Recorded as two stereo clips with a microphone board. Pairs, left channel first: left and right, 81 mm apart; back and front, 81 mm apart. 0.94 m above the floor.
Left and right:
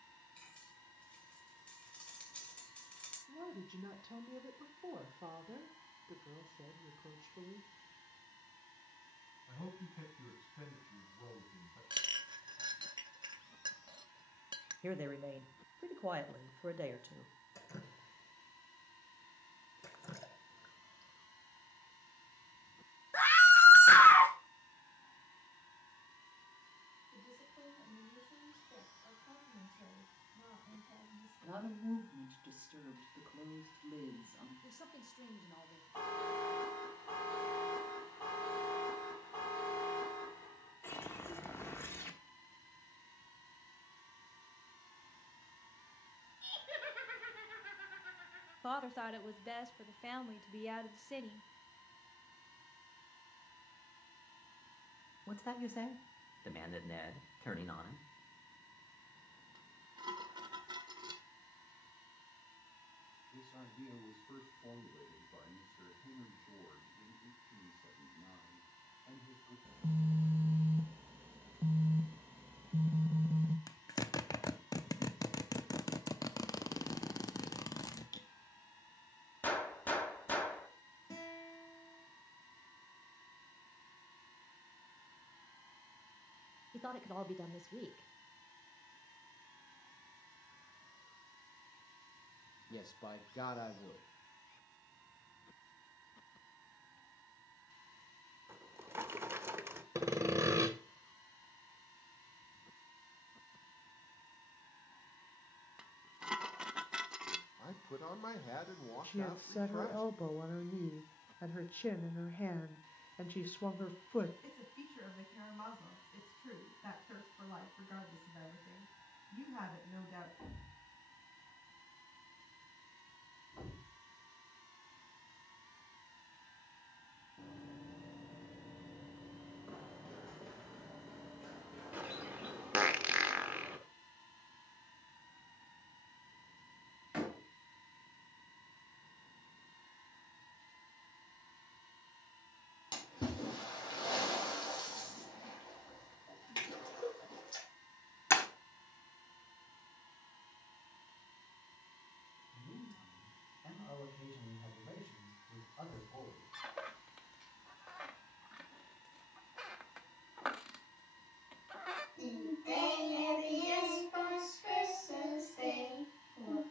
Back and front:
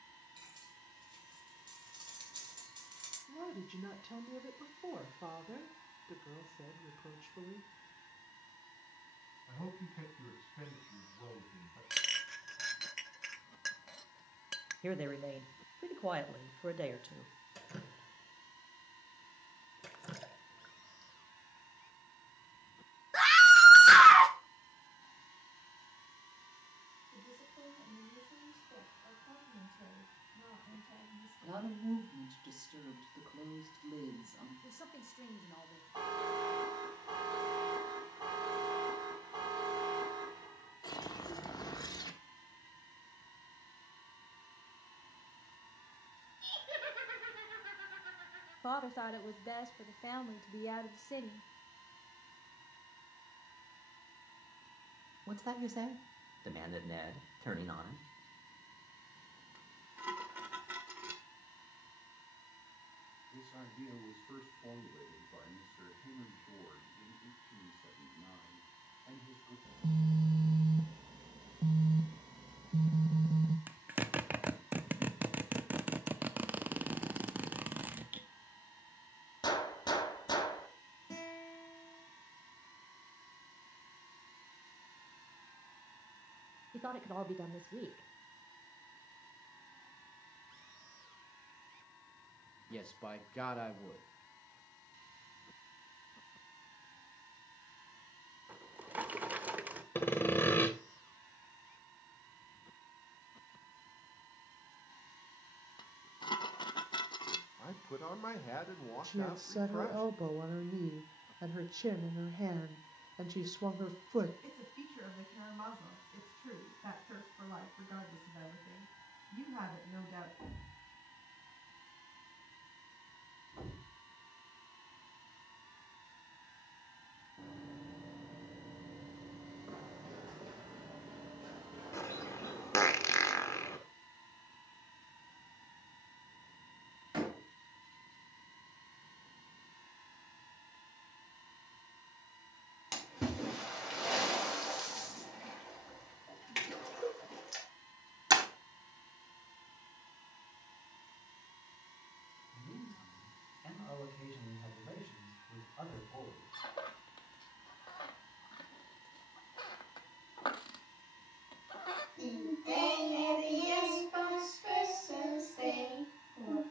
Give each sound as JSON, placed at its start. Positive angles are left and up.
{"t": 0.4, "sound": "cutlery clinking", "azimuth_deg": 15, "distance_m": 2.5}
{"t": 3.3, "sound": "a woman speaking", "azimuth_deg": -60, "distance_m": 1.2}
{"t": 9.5, "sound": "a man speaking", "azimuth_deg": 105, "distance_m": 6.0}
{"t": 11.9, "sound": "a clink", "azimuth_deg": -90, "distance_m": 0.6}
{"t": 14.8, "sound": "a man speaking", "azimuth_deg": -60, "distance_m": 1.0}
{"t": 17.6, "sound": "dripping", "azimuth_deg": 90, "distance_m": 0.9}
{"t": 23.1, "sound": "a scream", "azimuth_deg": 85, "distance_m": 0.9}
{"t": 27.1, "sound": "a woman speaking", "azimuth_deg": 10, "distance_m": 5.5}
{"t": 31.4, "sound": "a woman speaking", "azimuth_deg": -20, "distance_m": 2.0}
{"t": 34.6, "sound": "a woman speaking", "azimuth_deg": 125, "distance_m": 1.7}
{"t": 35.9, "sound": "a buzzer", "azimuth_deg": 30, "distance_m": 5.0}
{"t": 40.8, "sound": "a whoosh", "azimuth_deg": 150, "distance_m": 1.1}
{"t": 46.4, "sound": "laughter", "azimuth_deg": -20, "distance_m": 2.5}
{"t": 48.6, "sound": "a woman speaking", "azimuth_deg": 180, "distance_m": 0.9}
{"t": 55.3, "sound": "a man speaking", "azimuth_deg": 30, "distance_m": 1.3}
{"t": 59.5, "sound": "dishes clattering", "azimuth_deg": -65, "distance_m": 1.2}
{"t": 63.3, "sound": "a man speaking", "azimuth_deg": 80, "distance_m": 4.5}
{"t": 69.7, "sound": "a phone buzzing", "azimuth_deg": -25, "distance_m": 0.6}
{"t": 73.7, "sound": "a zipper", "azimuth_deg": 65, "distance_m": 0.5}
{"t": 79.4, "sound": "a gunshot", "azimuth_deg": 160, "distance_m": 1.7}
{"t": 81.1, "sound": "a guitar", "azimuth_deg": 135, "distance_m": 3.0}
{"t": 86.7, "sound": "a woman speaking", "azimuth_deg": -15, "distance_m": 0.7}
{"t": 92.7, "sound": "a man speaking", "azimuth_deg": 105, "distance_m": 1.1}
{"t": 98.5, "sound": "a drawer", "azimuth_deg": -55, "distance_m": 0.7}
{"t": 100.0, "sound": "sawing", "azimuth_deg": -125, "distance_m": 1.1}
{"t": 105.8, "sound": "dishes clattering", "azimuth_deg": -170, "distance_m": 0.5}
{"t": 107.6, "sound": "a man speaking", "azimuth_deg": 125, "distance_m": 1.1}
{"t": 109.0, "sound": "a woman speaking", "azimuth_deg": 25, "distance_m": 1.0}
{"t": 114.4, "sound": "a woman speaking", "azimuth_deg": 10, "distance_m": 5.5}
{"t": 120.4, "sound": "a thud", "azimuth_deg": 15, "distance_m": 6.0}
{"t": 127.4, "sound": "running footsteps", "azimuth_deg": 95, "distance_m": 1.5}
{"t": 131.9, "sound": "a bird", "azimuth_deg": -150, "distance_m": 1.1}
{"t": 137.1, "sound": "a door slam", "azimuth_deg": -10, "distance_m": 4.5}
{"t": 142.9, "sound": "a splash", "azimuth_deg": 85, "distance_m": 3.5}
{"t": 148.3, "sound": "breaking glass", "azimuth_deg": 35, "distance_m": 1.1}
{"t": 152.5, "sound": "a man speaking", "azimuth_deg": 105, "distance_m": 6.0}
{"t": 155.9, "sound": "a squeak", "azimuth_deg": -170, "distance_m": 0.8}
{"t": 162.2, "sound": "singing", "azimuth_deg": 35, "distance_m": 5.0}